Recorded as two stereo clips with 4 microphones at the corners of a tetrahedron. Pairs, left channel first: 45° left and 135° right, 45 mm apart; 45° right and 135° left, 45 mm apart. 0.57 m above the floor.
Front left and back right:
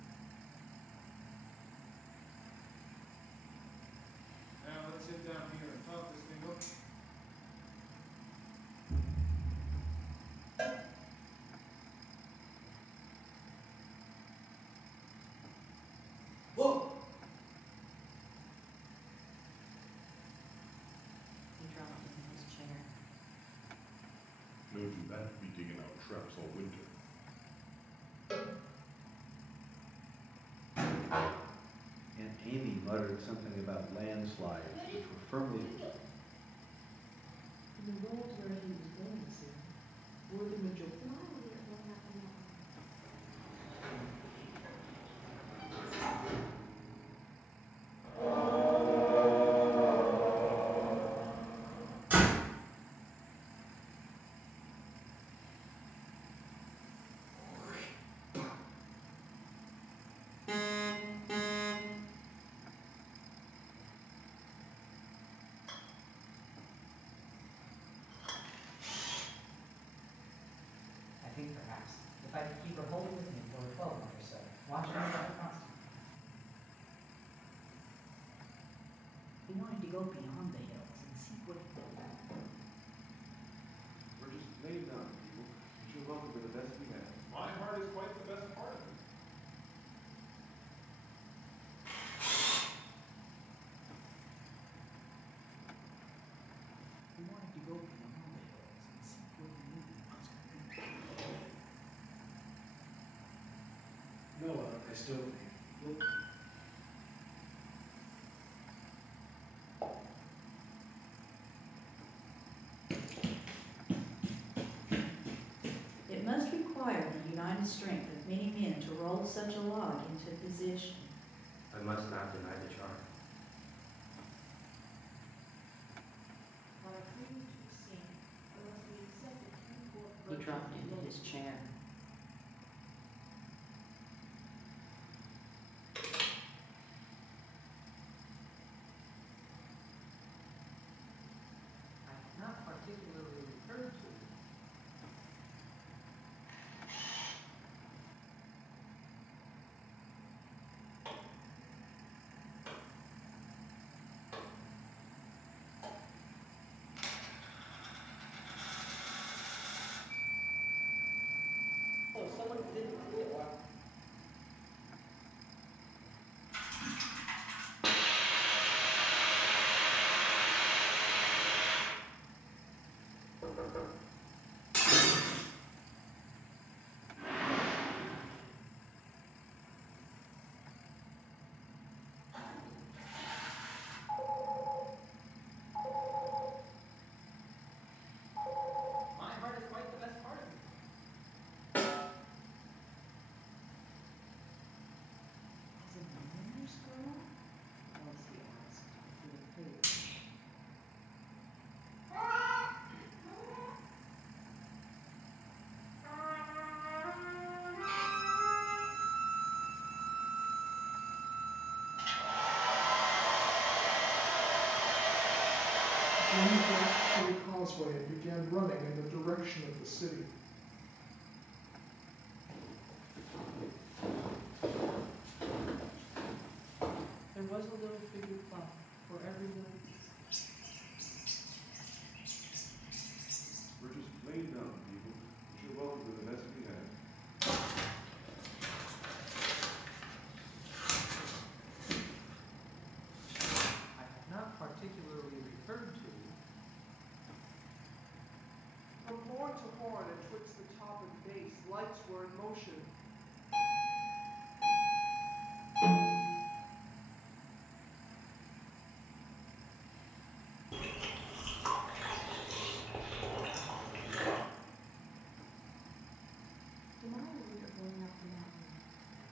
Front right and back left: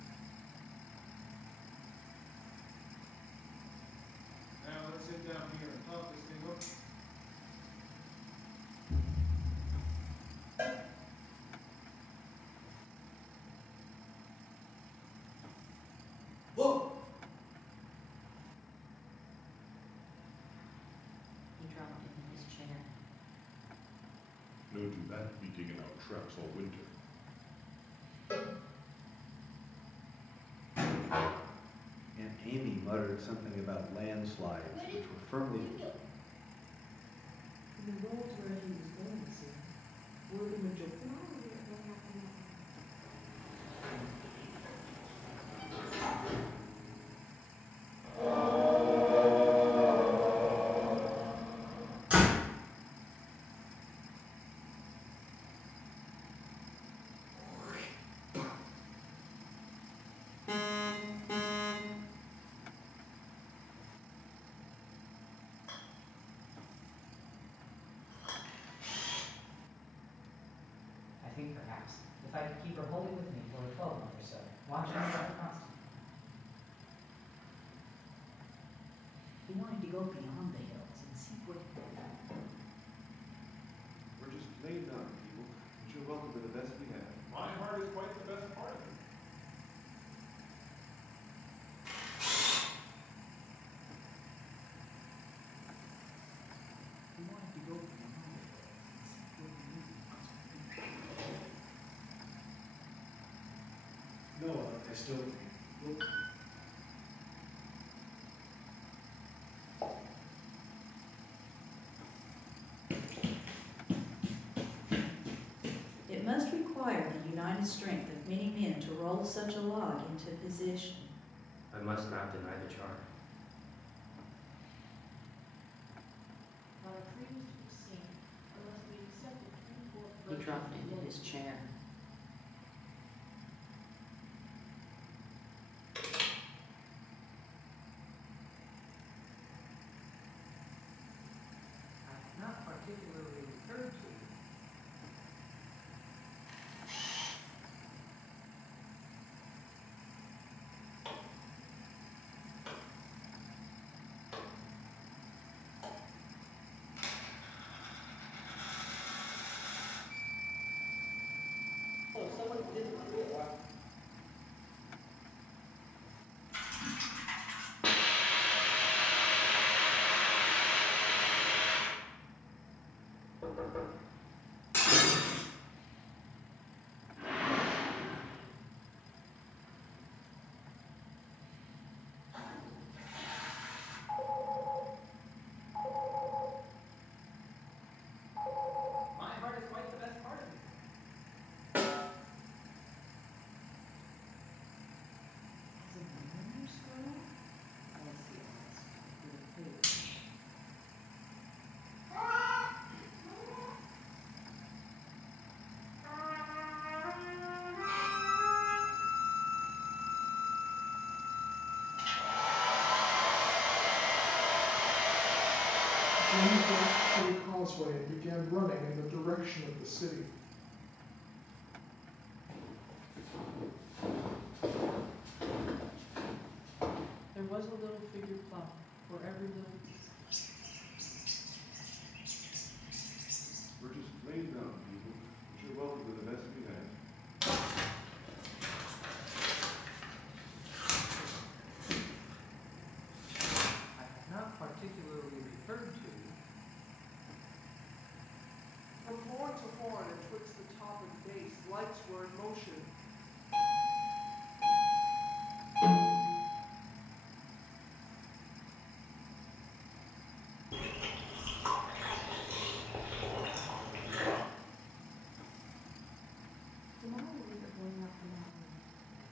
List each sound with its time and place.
4.6 s a man speaking: 5° right, 1.3 m
6.6 s keys jangling: 25° left, 1.5 m
8.9 s a thud: 165° left, 2 m
10.6 s a cowbell: 160° left, 1.4 m
16.6 s a shout: 30° left, 2 m
21.6 s a woman speaking: 65° right, 0.7 m
24.7 s a man speaking: 20° left, 0.7 m
28.3 s a cowbell: 35° right, 0.8 m
30.8 s a rattle: 5° right, 1.5 m
32.2 s a man speaking: 115° right, 0.6 m
34.6 s a child speaking: 170° right, 1.5 m
37.8 s a woman speaking: 100° left, 0.8 m
41.0 s a woman speaking: 175° right, 1.9 m
43.0 s a sliding door: 85° right, 1.2 m
48.0 s singing: 45° left, 1.1 m
52.1 s a door slam: 175° right, 1.0 m
57.4 s throat clearing: straight behind, 1.0 m
60.5 s an alarm: 30° right, 1.2 m
65.7 s a rattle: 35° right, 1.1 m
68.4 s a camera shutter: 40° right, 0.6 m
71.2 s a man speaking: 40° right, 1.4 m
74.9 s a zipper: 140° right, 1.6 m
79.5 s a man speaking: 65° left, 0.9 m
81.8 s tapping: 30° left, 1.7 m
84.2 s a man speaking: 150° right, 0.8 m
87.3 s a man speaking: 140° left, 1.2 m
91.8 s a camera shutter: 50° left, 1.2 m
97.2 s a man speaking: 135° left, 0.7 m
100.7 s a drawer: 135° left, 0.9 m
104.3 s a man speaking: 170° right, 1.7 m
106.0 s a piano: 145° right, 0.6 m
109.8 s a pop: 85° right, 0.7 m
112.9 s running footsteps: 135° left, 0.6 m; by 116.0 s 160° right, 2 m
116.1 s a woman speaking: 75° left, 1.0 m
121.7 s a man speaking: 60° left, 1.1 m
126.8 s a woman speaking: 105° right, 1.2 m
130.3 s a woman speaking: 80° left, 0.8 m
135.9 s crushing: 5° left, 1.0 m
142.1 s a man speaking: 175° left, 1.2 m
146.5 s a camera shutter: 35° left, 0.5 m
151.1 s chopping: 155° right, 2 m
157.0 s a dropped coin: 40° right, 1.3 m
160.1 s a flute: 30° left, 1.7 m
162.2 s a microwave: 65° right, 0.7 m
166.5 s typing on a keyboard: 15° right, 2 m
167.8 s a hiss: 45° right, 0.9 m
173.4 s knocking: 20° left, 1.6 m
174.7 s breaking glass: 15° right, 1.4 m
177.2 s a whoosh: 150° left, 1.3 m
182.3 s a toilet flushing: 150° left, 0.9 m
184.1 s a phone ringing: 15° left, 1.2 m
189.1 s a man speaking: 55° right, 1.6 m
191.8 s a snare drum: 90° left, 0.7 m
195.8 s a woman speaking: 135° left, 0.7 m
199.8 s frying: 110° right, 1.0 m
202.1 s a cat meowing: 175° right, 1.2 m
206.0 s a trumpet: 10° right, 1.8 m
207.8 s a violin: 120° left, 1.0 m
212.0 s a hair dryer: 160° right, 2 m
216.2 s a woman speaking: 10° right, 0.8 m
222.5 s footsteps: 35° right, 1.3 m; by 227.1 s straight ahead, 3.5 m
227.3 s a woman speaking: 5° right, 0.6 m
229.8 s a bird: 90° left, 0.6 m
233.8 s a man speaking: 165° left, 1.1 m
237.4 s crumpling: 105° left, 0.7 m
244.0 s a man speaking: 30° right, 0.6 m
249.1 s a woman speaking: 95° right, 0.8 m
252.9 s a bell: 15° right, 2 m
255.8 s a snare drum: straight ahead, 1.8 m
260.7 s chewing: 150° left, 1.0 m
267.0 s a woman speaking: 170° left, 0.7 m